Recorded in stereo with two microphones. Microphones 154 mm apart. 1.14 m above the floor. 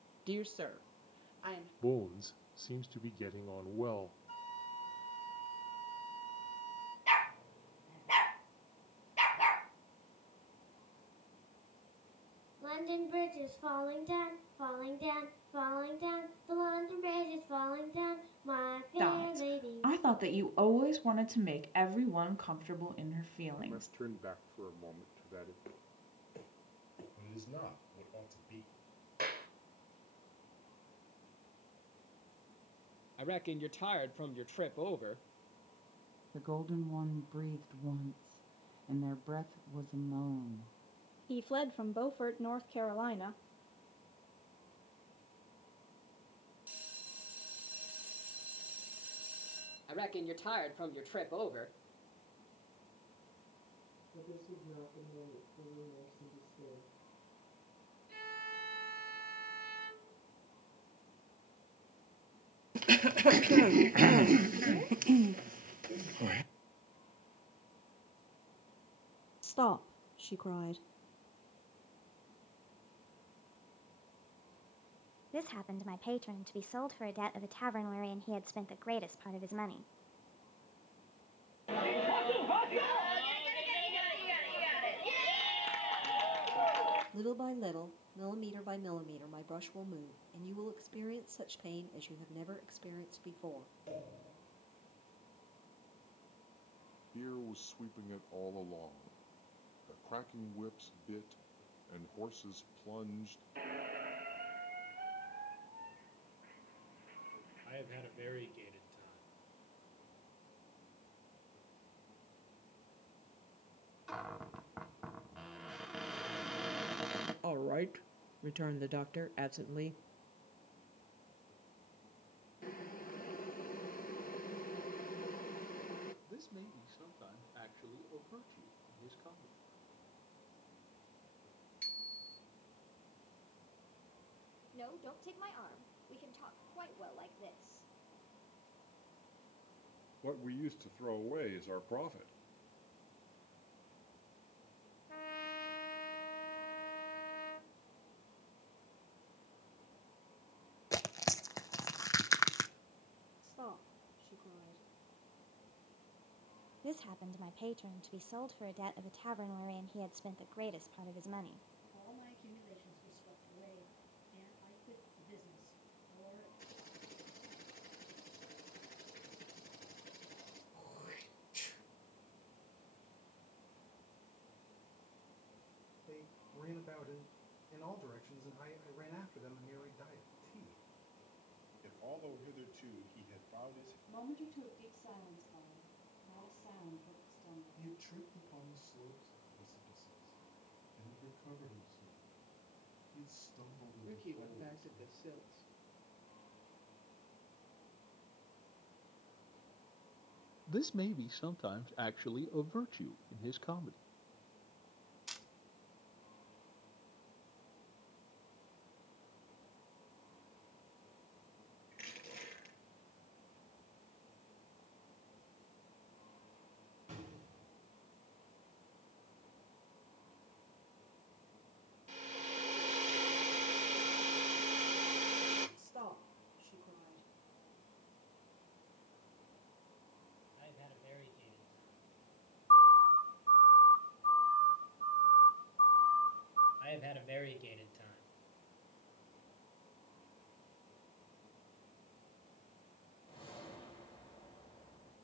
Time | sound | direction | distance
0.3 | a woman speaking | 35° right (ahead or behind) | 1.1 m
1.8 | a man speaking | 30° left (ahead or behind) | 0.8 m
4.3 | a flute | 45° left (ahead or behind) | 2 m
7.1 | a dog barking | 50° left (ahead or behind) | 6 m
12.6 | singing | 35° right (ahead or behind) | 3.5 m
19.0 | a woman speaking | 60° right (ahead or behind) | 2.5 m
23.6 | a man speaking | 30° right (ahead or behind) | 1.3 m
25.6 | footsteps | 80° left | 5 m
27.2 | a man speaking | 80° left | 5.5 m
29.2 | a clap | 80° right | 4 m
33.2 | a man speaking | 45° left (ahead or behind) | 1.0 m
36.3 | a woman speaking | 30° right (ahead or behind) | 1.2 m
41.3 | a woman speaking | 35° left (ahead or behind) | 1.6 m
46.7 | a bell | 10° right (ahead or behind) | 3.5 m
49.9 | a man speaking | 35° left (ahead or behind) | 2.5 m
54.1 | a woman speaking | 80° left | 9 m
58.1 | a violin | 80° right | 3 m
62.8 | throat clearing | 65° right (ahead or behind) | 0.6 m
69.4 | a woman speaking | 40° left (ahead or behind) | 0.8 m
75.3 | a woman speaking | 10° left (ahead or behind) | 0.9 m
81.7 | a shout | 45° left (ahead or behind) | 1.7 m
87.1 | a woman speaking | 35° right (ahead or behind) | 1.7 m
93.9 | a pop | 55° left (ahead or behind) | 8 m
97.1 | a man speaking | 45° left (ahead or behind) | 1.1 m
103.5 | a squeak | 80° right | 0.8 m
107.7 | a man speaking | 70° right (ahead or behind) | 3 m
114.1 | a cupboard door | centre (ahead or behind) | 2.5 m
117.4 | a woman speaking | 70° right (ahead or behind) | 1.1 m
122.6 | boiling | 65° left (ahead or behind) | 1.2 m
126.2 | a man speaking | 30° right (ahead or behind) | 3.5 m
131.8 | a bicycle bell | 10° left (ahead or behind) | 4 m
134.7 | a woman speaking | 40° left (ahead or behind) | 2.5 m
140.2 | a man speaking | 80° left | 1.6 m
145.1 | a trumpet | 75° left (ahead or behind) | 1.3 m
150.9 | tearing paper | 20° left (ahead or behind) | 0.8 m
153.4 | a woman speaking | 50° right (ahead or behind) | 1.7 m
156.8 | a woman speaking | 35° right (ahead or behind) | 0.8 m
161.9 | a woman speaking | 65° left (ahead or behind) | 9.5 m
166.6 | typing on a keyboard | 75° left (ahead or behind) | 8 m
170.7 | throat clearing | 65° left (ahead or behind) | 6 m
176.1 | a man speaking | 20° left (ahead or behind) | 3.5 m
181.8 | a man speaking | 70° right (ahead or behind) | 6.5 m
184.1 | a woman speaking | 55° left (ahead or behind) | 8.5 m
187.8 | a man speaking | 75° left (ahead or behind) | 8 m
194.0 | a woman speaking | 60° right (ahead or behind) | 3.5 m
200.7 | a man speaking | 30° left (ahead or behind) | 0.6 m
205.3 | a camera shutter | centre (ahead or behind) | 1.8 m
211.9 | crushing | 75° left (ahead or behind) | 7 m
217.1 | an explosion | 50° right (ahead or behind) | 5.5 m
222.1 | a hair dryer | 50° right (ahead or behind) | 1.9 m
225.8 | a woman speaking | 65° right (ahead or behind) | 5.5 m
230.6 | a man speaking | 50° left (ahead or behind) | 7.5 m
232.7 | a siren | 40° left (ahead or behind) | 4.5 m
236.8 | a man speaking | 75° left (ahead or behind) | 4 m
243.3 | a whoosh | 35° left (ahead or behind) | 5.5 m